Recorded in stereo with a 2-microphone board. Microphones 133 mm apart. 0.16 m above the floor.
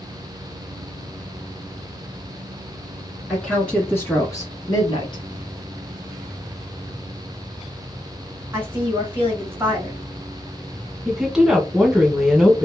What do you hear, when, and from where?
3.3 s a woman speaking: centre (ahead or behind), 1.5 m; by 5.2 s 40° left (ahead or behind), 1.6 m
8.5 s a woman speaking: 15° right (ahead or behind), 1.4 m
11.1 s a woman speaking: 5° right (ahead or behind), 1.1 m